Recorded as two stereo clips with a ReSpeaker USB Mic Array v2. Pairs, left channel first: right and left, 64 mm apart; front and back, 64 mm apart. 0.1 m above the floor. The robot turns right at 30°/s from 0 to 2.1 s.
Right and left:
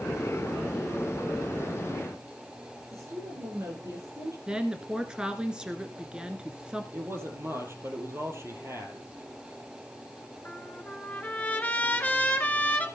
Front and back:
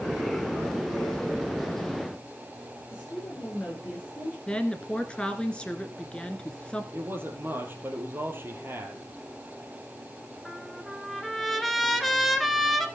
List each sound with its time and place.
2.9 s a woman speaking: 55° left, 8 m
4.5 s a woman speaking: 40° left, 1.5 m
6.9 s a man speaking: 130° left, 3 m
10.4 s a trumpet: 85° right, 1.5 m